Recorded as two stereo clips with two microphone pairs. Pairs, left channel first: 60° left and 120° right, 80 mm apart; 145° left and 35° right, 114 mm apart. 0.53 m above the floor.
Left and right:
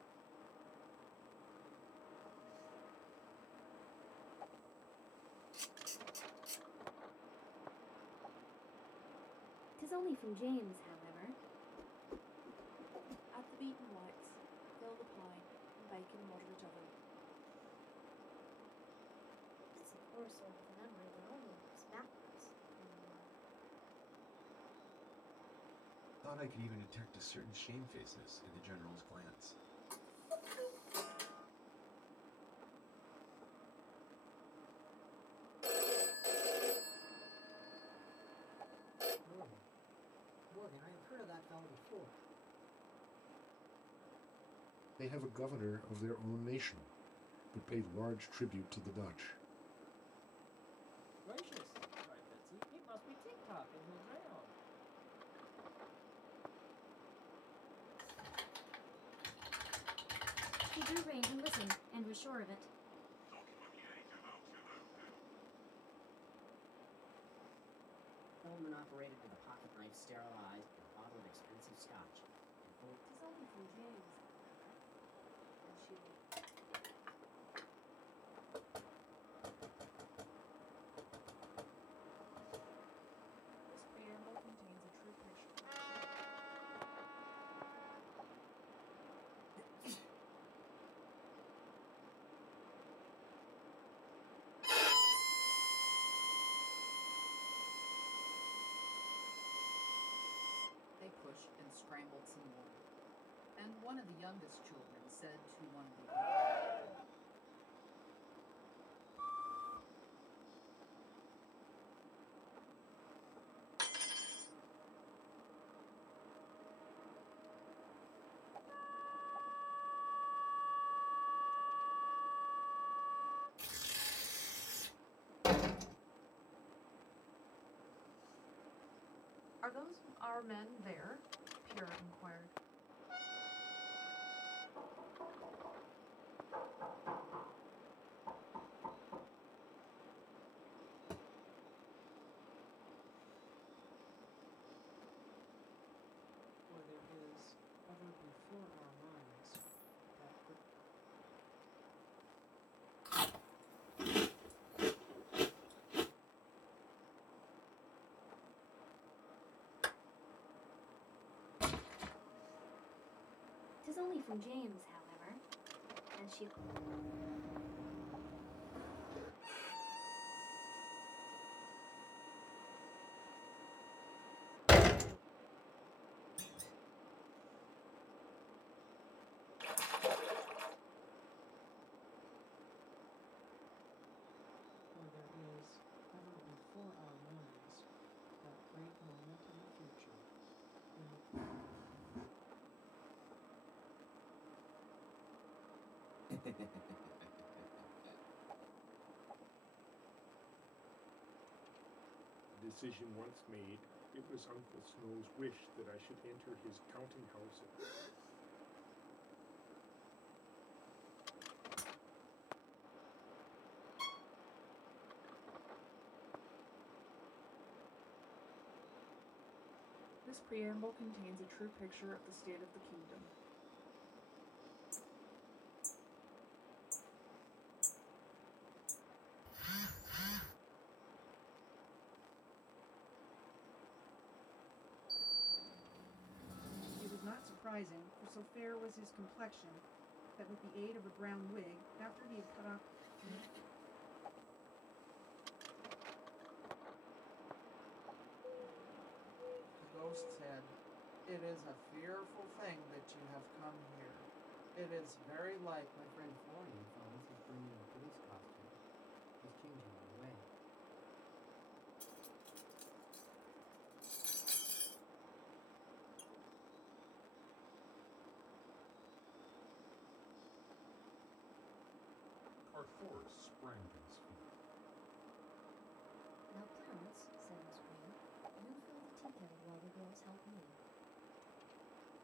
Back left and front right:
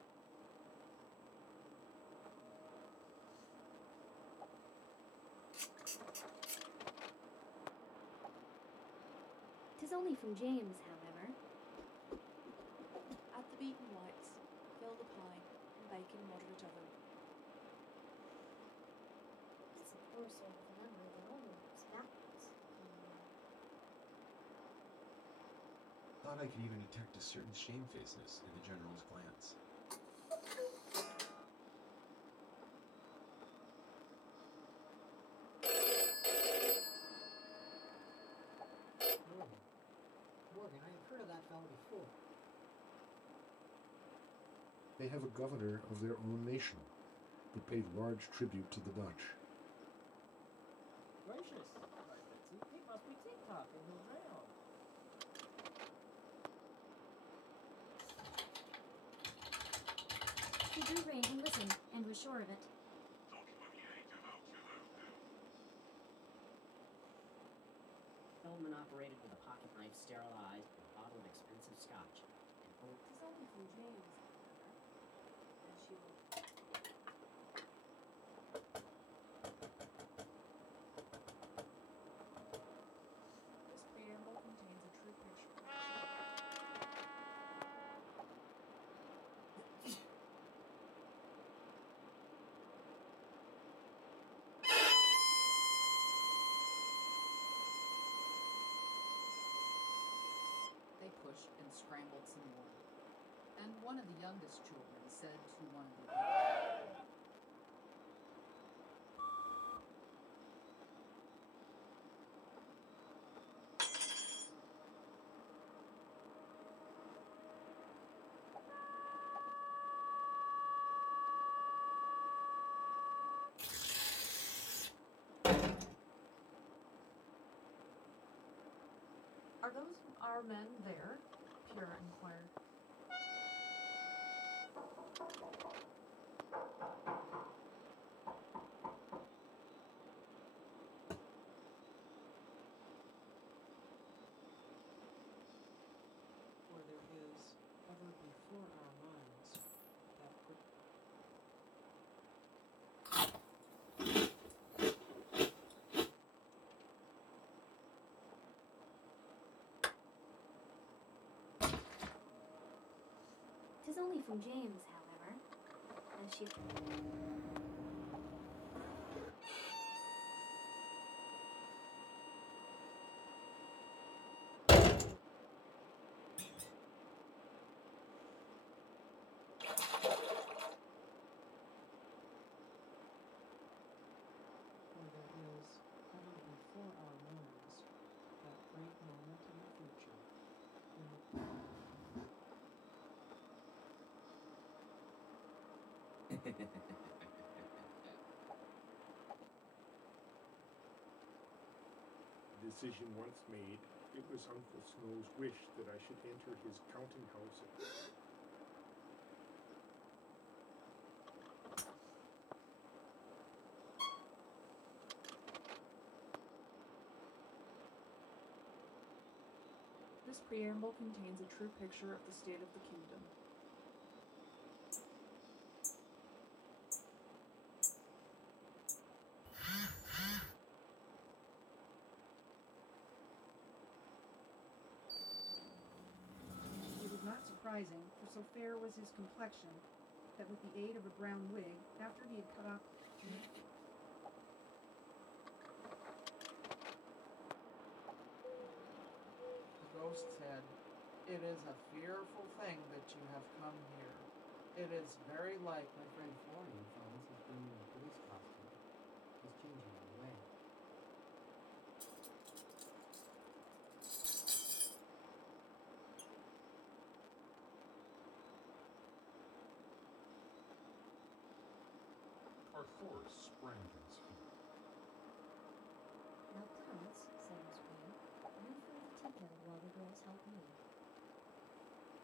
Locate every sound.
5.5 s a camera shutter: 105° right, 1.8 m
9.8 s a woman speaking: 45° left, 0.6 m
11.8 s a whoosh: 115° right, 1.2 m
13.3 s a woman speaking: 55° left, 0.7 m
19.8 s a woman speaking: 165° left, 1.3 m
26.2 s a man speaking: 75° right, 1.5 m
29.9 s a chime: 140° right, 1.0 m
35.6 s a phone ringing: 130° right, 1.0 m
39.2 s a man speaking: 75° right, 1.6 m
45.0 s a man speaking: 20° right, 0.8 m
51.2 s a man speaking: 160° left, 0.7 m
58.0 s typing on a keyboard: 170° left, 1.1 m
60.7 s a woman speaking: 55° right, 1.6 m
63.3 s whispering: 85° left, 0.8 m
68.4 s a man speaking: 105° right, 1.5 m
73.0 s a woman speaking: 80° right, 1.8 m
76.3 s crushing: 55° right, 1.4 m
78.5 s knocking: 115° right, 1.8 m
83.7 s a woman speaking: 70° right, 2.0 m
85.6 s a trumpet: 105° right, 1.5 m
89.6 s a sneeze: 80° right, 1.6 m
94.6 s a violin: 95° right, 1.2 m
101.0 s a woman speaking: 160° right, 1.4 m
106.1 s a shout: 55° left, 0.9 m
109.2 s a flute: straight behind, 0.6 m
113.8 s cutlery clinking: 95° right, 0.8 m
118.7 s a flute: 175° right, 1.1 m
123.6 s tearing paper: 155° right, 1.0 m
125.4 s a door slam: 100° right, 1.3 m
129.6 s a woman speaking: 165° left, 1.4 m
133.1 s a trumpet: 125° right, 1.7 m
134.8 s knocking: 95° right, 1.4 m
141.1 s a thud: 100° right, 1.5 m
146.7 s a woman speaking: 115° right, 1.9 m
149.5 s a dropped coin: 70° right, 0.9 m
153.1 s chewing: 175° right, 1.1 m
159.8 s a clap: 125° right, 2 m
161.6 s a splash: 165° right, 1.1 m
163.8 s a woman speaking: 65° right, 1.2 m
166.6 s running footsteps: 60° left, 0.8 m; by 169.3 s 110° right, 1.7 m
169.4 s a violin: 120° left, 0.5 m
174.7 s a door slam: 165° left, 1.2 m
176.4 s a clunk: 110° right, 1.6 m
179.6 s a splash: 55° right, 1.0 m
184.9 s a woman speaking: 175° right, 1.2 m
191.3 s running footsteps: 160° right, 0.9 m
196.3 s laughter: 115° right, 1.5 m
202.5 s a man speaking: 70° right, 0.7 m
207.8 s a gasp: 135° right, 1.3 m
211.8 s breaking glass: 90° right, 1.3 m
214.0 s a violin: 155° left, 1.1 m
220.3 s a woman speaking: 160° right, 1.3 m
224.9 s hammering: 100° left, 0.6 m
229.4 s a phone buzzing: 120° right, 1.8 m
235.1 s a sliding door: 100° right, 1.2 m
237.0 s a woman speaking: straight behind, 1.3 m
242.9 s a squeak: 80° right, 1.1 m
248.4 s a bird: 170° right, 1.1 m
249.8 s a woman speaking: 150° right, 1.5 m
255.9 s a man speaking: 75° right, 0.9 m
262.0 s cutlery clinking: 5° right, 0.6 m
266.2 s a squeak: 140° left, 1.0 m
272.7 s a man speaking: 125° right, 1.9 m
276.5 s a woman speaking: 90° right, 1.5 m